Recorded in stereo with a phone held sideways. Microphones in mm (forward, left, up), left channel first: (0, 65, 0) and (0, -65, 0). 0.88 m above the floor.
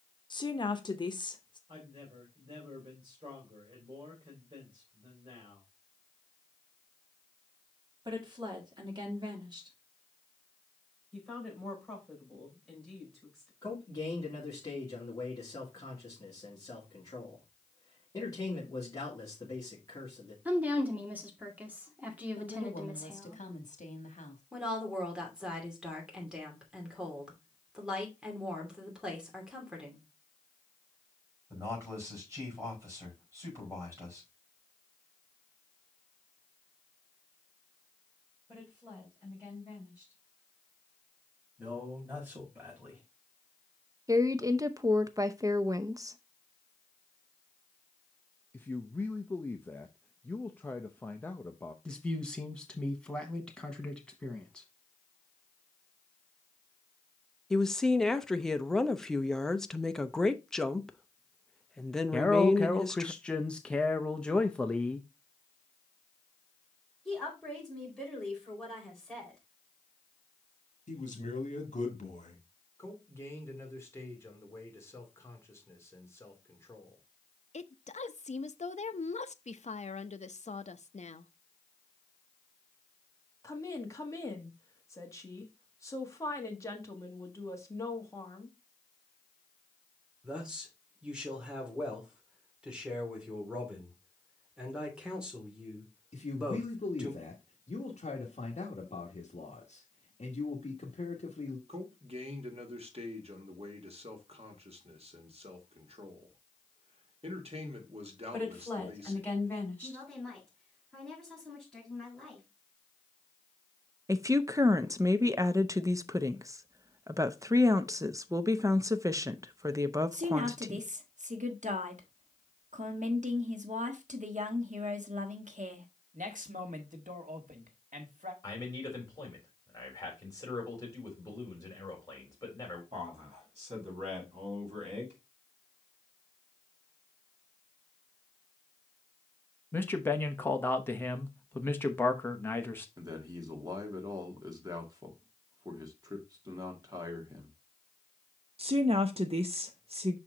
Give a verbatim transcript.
Soon after this, I've never, never been stronger and more convinced than now. But it fled and again vanished. He found it more profitable, indeed, to extend. Cope gained another stage on the way to self-consciousness and self-control. Entertainment was doubtless the basic curse of the... Come down to me, Missus Purkis, after you've the attended to Miss Hale. To come and stay in the house. When all the world outside is dark and damp and cold, the light and warmth of the place are comforting. The Nautilus's chief officer supervised us. But it fled and again vanished. No, not so badly. Carried into port by fair winds. If you really believe that, you will try to find out about... This view seems to me flatly to contradict experience. He was seen after he had run a few yards to make a great jump, and then carol, remain carol, in his Christians, carol joyfully. He upbraids me bitterly for what I have said. He was merely a good boy. Cope gained another stage on the way to self-consciousness and self-control. It does seem as though there must be fire under this sawdust now. Come in, come in, said she. So fine a gentleman would do us no harm. Thus you shall have wealth to share with your Robin, and I counsel you, if you both really believe to... that, you will try to find out about his laws, and you will be comparatively... Cope gained another stage on the way to self-consciousness and self-control. Entertainment was doubtless... But it fled and again vanished. Well, they might, for I never saw so much dirt in my life. A few currants may be added to these puddings. About three ounces will be found sufficient for the above Soon quantity. Soon after this, Sigurd died, commending his wife to the young hero's loving care. Next moment, the door opened, and Fre- I am in need of employment, and I have had considerable to do with balloons and aeroplanes, but never... Father, said the rat all over egg. Mister Benyon called out to him, but Mister Barker neither... That he is alive at all is doubtful, for his trips do not tire him. Soon after this, Sig...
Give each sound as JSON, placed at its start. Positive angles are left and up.
{"t": 0.3, "sound": "a woman speaking", "side_deg": 35, "distance_m": 0.7}
{"t": 1.7, "sound": "a man speaking", "side_deg": -40, "distance_m": 3.0}
{"t": 8.1, "sound": "a woman speaking", "side_deg": -35, "distance_m": 2.5}
{"t": 11.1, "sound": "a woman speaking", "side_deg": 0, "distance_m": 5.0}
{"t": 13.6, "sound": "a man speaking", "side_deg": 30, "distance_m": 2.5}
{"t": 20.4, "sound": "a woman speaking", "side_deg": -10, "distance_m": 2.0}
{"t": 22.4, "sound": "a woman speaking", "side_deg": 70, "distance_m": 1.7}
{"t": 24.5, "sound": "a woman speaking", "side_deg": -5, "distance_m": 2.5}
{"t": 31.5, "sound": "a man speaking", "side_deg": -20, "distance_m": 5.0}
{"t": 38.5, "sound": "a woman speaking", "side_deg": -10, "distance_m": 4.0}
{"t": 41.6, "sound": "a man speaking", "side_deg": -15, "distance_m": 4.5}
{"t": 44.1, "sound": "a woman speaking", "side_deg": -25, "distance_m": 0.6}
{"t": 48.5, "sound": "a man speaking", "side_deg": 15, "distance_m": 0.5}
{"t": 51.9, "sound": "a man speaking", "side_deg": 5, "distance_m": 1.2}
{"t": 57.5, "sound": "a woman speaking", "side_deg": 5, "distance_m": 0.6}
{"t": 62.1, "sound": "a man speaking", "side_deg": 10, "distance_m": 0.5}
{"t": 67.0, "sound": "a woman speaking", "side_deg": 5, "distance_m": 4.5}
{"t": 70.9, "sound": "a man speaking", "side_deg": 70, "distance_m": 2.0}
{"t": 72.8, "sound": "a man speaking", "side_deg": 20, "distance_m": 2.0}
{"t": 77.5, "sound": "a woman speaking", "side_deg": 60, "distance_m": 0.6}
{"t": 83.4, "sound": "a woman speaking", "side_deg": 25, "distance_m": 1.7}
{"t": 90.2, "sound": "a man speaking", "side_deg": -5, "distance_m": 2.5}
{"t": 96.1, "sound": "a man speaking", "side_deg": 55, "distance_m": 1.4}
{"t": 101.7, "sound": "a man speaking", "side_deg": -50, "distance_m": 1.8}
{"t": 108.3, "sound": "a woman speaking", "side_deg": 10, "distance_m": 3.5}
{"t": 109.8, "sound": "a woman speaking", "side_deg": 5, "distance_m": 5.0}
{"t": 114.1, "sound": "a woman speaking", "side_deg": -25, "distance_m": 0.6}
{"t": 120.1, "sound": "a woman speaking", "side_deg": -70, "distance_m": 1.2}
{"t": 126.1, "sound": "a man speaking", "side_deg": -80, "distance_m": 1.4}
{"t": 128.4, "sound": "a man speaking", "side_deg": 25, "distance_m": 3.0}
{"t": 132.9, "sound": "a man speaking", "side_deg": -50, "distance_m": 2.5}
{"t": 139.7, "sound": "a man speaking", "side_deg": 15, "distance_m": 1.0}
{"t": 143.0, "sound": "a man speaking", "side_deg": -30, "distance_m": 1.7}
{"t": 148.6, "sound": "a woman speaking", "side_deg": -50, "distance_m": 0.6}